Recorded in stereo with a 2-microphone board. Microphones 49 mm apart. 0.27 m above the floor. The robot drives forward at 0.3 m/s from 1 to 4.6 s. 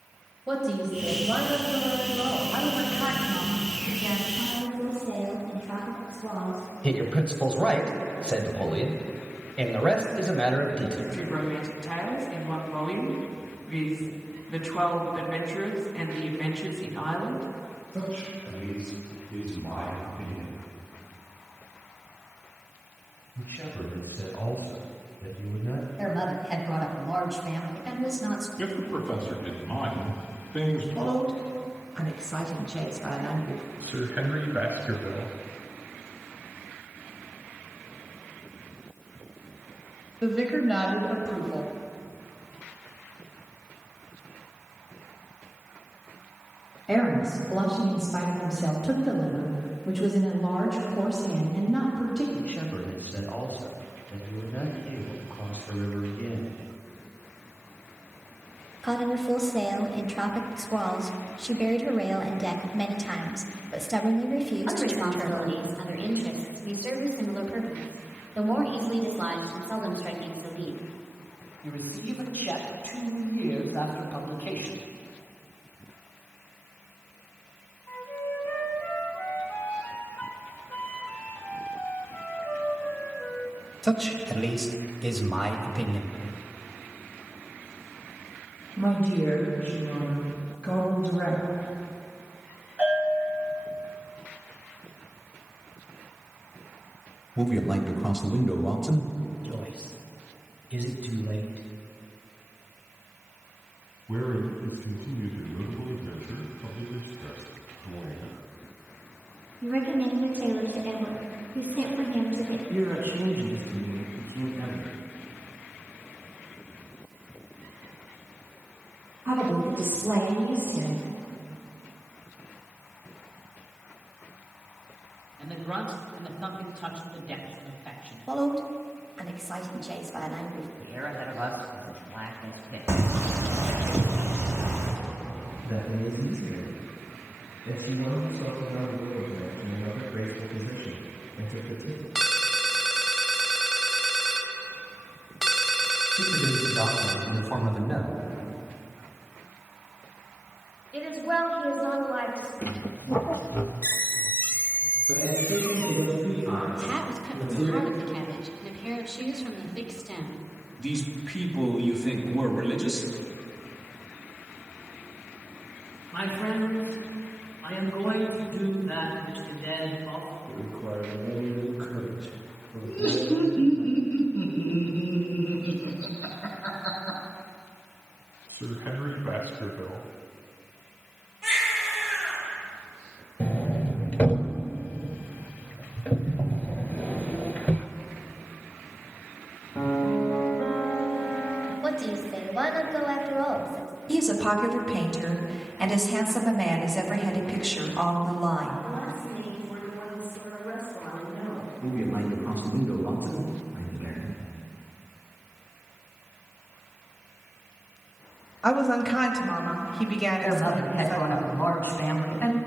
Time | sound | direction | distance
0.5 | a woman speaking | 10° right (ahead or behind) | 1.4 m
2.5 | a woman speaking | 40° right (ahead or behind) | 1.7 m
4.3 | a woman speaking | 25° right (ahead or behind) | 2 m
6.8 | a man speaking | 20° left (ahead or behind) | 1.1 m
11.1 | a woman speaking | 10° left (ahead or behind) | 2.5 m
17.9 | a man speaking | 25° left (ahead or behind) | 3 m
23.4 | a man speaking | 50° left (ahead or behind) | 1.9 m
26.0 | a woman speaking | centre (ahead or behind) | 1.4 m
28.6 | a man speaking | 25° left (ahead or behind) | 2 m
30.9 | a woman speaking | 15° left (ahead or behind) | 1.5 m
33.8 | a man speaking | 35° right (ahead or behind) | 1.6 m
40.2 | a woman speaking | 15° right (ahead or behind) | 1.0 m
46.9 | a woman speaking | 10° left (ahead or behind) | 1.4 m
52.3 | a man speaking | 30° left (ahead or behind) | 1.3 m
58.8 | a woman speaking | 5° left (ahead or behind) | 0.9 m
64.7 | a woman speaking | 30° right (ahead or behind) | 1.3 m
71.6 | a man speaking | 40° left (ahead or behind) | 1.5 m
77.9 | a flute | 50° left (ahead or behind) | 1.6 m
83.8 | a man speaking | 10° left (ahead or behind) | 0.9 m
88.8 | a woman speaking | 20° left (ahead or behind) | 2.5 m
92.8 | a bell | 30° right (ahead or behind) | 3 m
97.4 | a man speaking | 5° left (ahead or behind) | 0.9 m
99.4 | a man speaking | 25° right (ahead or behind) | 1.5 m
104.1 | a man speaking | 40° right (ahead or behind) | 1.7 m
109.6 | a woman speaking | 30° right (ahead or behind) | 3 m
112.7 | a man speaking | 50° right (ahead or behind) | 1.7 m
119.2 | a woman speaking | 55° right (ahead or behind) | 2.5 m
125.4 | a man speaking | 20° right (ahead or behind) | 1.7 m
128.3 | a woman speaking | 5° right (ahead or behind) | 1.2 m
130.8 | a man speaking | 40° right (ahead or behind) | 1.5 m
132.9 | a bird | 60° right (ahead or behind) | 1.9 m
135.6 | a man speaking | 65° right (ahead or behind) | 3 m
142.2 | a ringtone | 10° left (ahead or behind) | 0.7 m
146.2 | a man speaking | 5° left (ahead or behind) | 2 m
150.9 | a woman speaking | 25° right (ahead or behind) | 1.8 m
152.6 | a squeak | 40° left (ahead or behind) | 0.7 m
155.1 | a man speaking | 15° right (ahead or behind) | 3 m
156.8 | a woman speaking | 10° right (ahead or behind) | 0.9 m
160.8 | a man speaking | 10° right (ahead or behind) | 1.5 m
166.1 | a man speaking | 35° left (ahead or behind) | 2.5 m
170.5 | a man speaking | 15° right (ahead or behind) | 2.5 m
172.8 | laughter | 25° left (ahead or behind) | 1.6 m
178.5 | a man speaking | 45° right (ahead or behind) | 1.6 m
181.4 | a baby crying | 5° right (ahead or behind) | 3.5 m
183.4 | a sliding door | 35° left (ahead or behind) | 0.6 m
189.8 | a piano | 40° left (ahead or behind) | 2.5 m
191.8 | a woman speaking | 15° right (ahead or behind) | 1.2 m
194.1 | a woman speaking | 5° right (ahead or behind) | 1.2 m
198.8 | a woman speaking | 20° left (ahead or behind) | 3 m
201.8 | a man speaking | 35° right (ahead or behind) | 3 m
208.6 | a woman speaking | 15° left (ahead or behind) | 1.0 m
210.4 | a woman speaking | 45° left (ahead or behind) | 2 m